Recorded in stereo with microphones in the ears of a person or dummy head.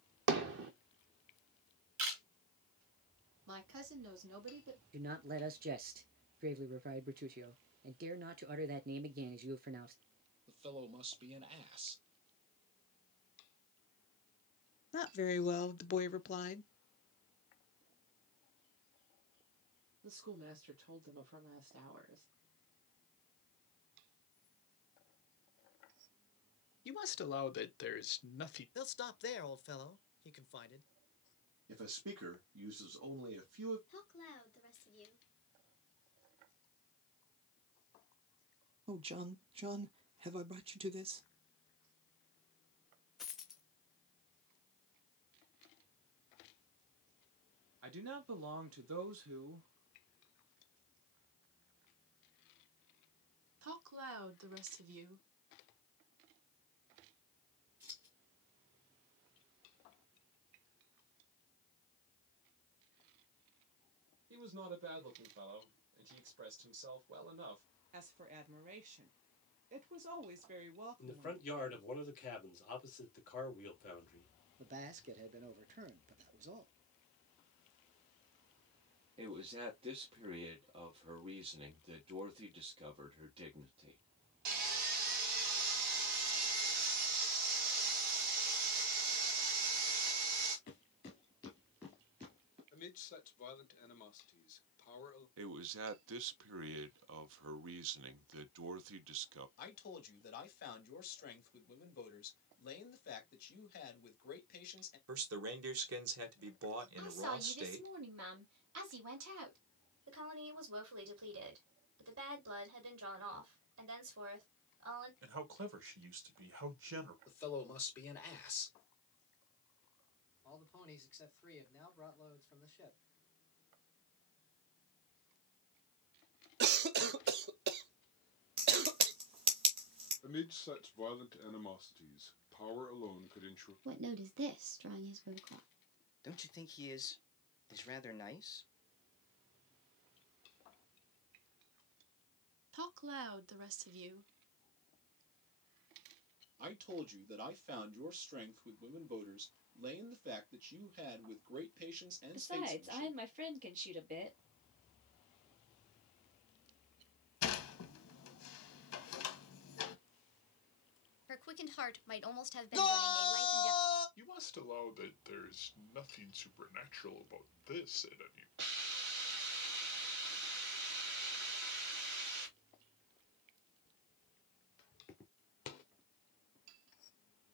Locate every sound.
0.3 s hammering: 50° right (ahead or behind), 0.8 m
2.0 s a camera shutter: 70° right (ahead or behind), 2.5 m
3.5 s a woman speaking: 75° right (ahead or behind), 2 m
4.9 s a man speaking: 40° right (ahead or behind), 0.6 m
10.5 s a man speaking: 30° right (ahead or behind), 1.0 m
14.9 s a woman speaking: 40° left (ahead or behind), 0.7 m
20.0 s a woman speaking: 65° right (ahead or behind), 1.5 m
26.9 s a man speaking: 55° left (ahead or behind), 0.7 m
28.8 s a man speaking: 50° left (ahead or behind), 0.7 m
31.7 s a man speaking: 75° right (ahead or behind), 1.5 m
33.9 s a woman speaking: 30° left (ahead or behind), 2.5 m
38.9 s a man speaking: 25° right (ahead or behind), 0.5 m
43.2 s a dropped coin: 5° right (ahead or behind), 0.7 m
47.8 s a man speaking: 70° right (ahead or behind), 0.9 m
53.6 s a woman speaking: 70° right (ahead or behind), 1.2 m
57.8 s scissors: 10° right (ahead or behind), 2 m
64.3 s a man speaking: 55° right (ahead or behind), 1.4 m
67.9 s a woman speaking: 40° right (ahead or behind), 0.7 m
71.0 s a man speaking: 40° left (ahead or behind), 2 m
74.6 s a man speaking: 35° right (ahead or behind), 0.6 m
79.2 s a man speaking: 30° right (ahead or behind), 1.3 m
84.5 s sawing: 50° right (ahead or behind), 1.9 m
90.7 s footsteps: 30° left (ahead or behind), 1.3 m; by 92.6 s 20° right (ahead or behind), 1.4 m
92.7 s a man speaking: 45° left (ahead or behind), 1.7 m
95.4 s a man speaking: 70° right (ahead or behind), 0.7 m
99.6 s a man speaking: 45° left (ahead or behind), 2.5 m
105.1 s a man speaking: 65° right (ahead or behind), 1.3 m
107.0 s a woman speaking: 80° right, 1.9 m
110.1 s a woman speaking: 70° right (ahead or behind), 3 m
115.2 s a man speaking: 60° right (ahead or behind), 1.3 m
117.2 s a man speaking: 10° left (ahead or behind), 3 m
120.4 s a man speaking: 10° left (ahead or behind), 3 m
126.6 s a cough: 50° right (ahead or behind), 0.6 m
128.6 s a crack: 30° right (ahead or behind), 1.0 m
130.2 s a man speaking: 25° left (ahead or behind), 1.1 m
133.8 s a woman speaking: 65° right (ahead or behind), 0.7 m
136.2 s a man speaking: 20° left (ahead or behind), 0.8 m
142.7 s a woman speaking: 65° right (ahead or behind), 0.8 m
146.6 s a man speaking: 45° right (ahead or behind), 1.9 m
152.3 s a woman speaking: 40° right (ahead or behind), 2.0 m
157.4 s a sliding door: 75° left (ahead or behind), 1.1 m
161.3 s a woman speaking: 60° left (ahead or behind), 0.8 m
162.7 s a shout: 20° left (ahead or behind), 0.7 m
164.2 s a man speaking: 45° left (ahead or behind), 1.5 m
168.6 s a hiss: 65° right (ahead or behind), 2.5 m
173.8 s footsteps: 45° left (ahead or behind), 1.7 m; by 176.7 s 30° right (ahead or behind), 1.7 m
175.7 s a rattle: 40° left (ahead or behind), 1.2 m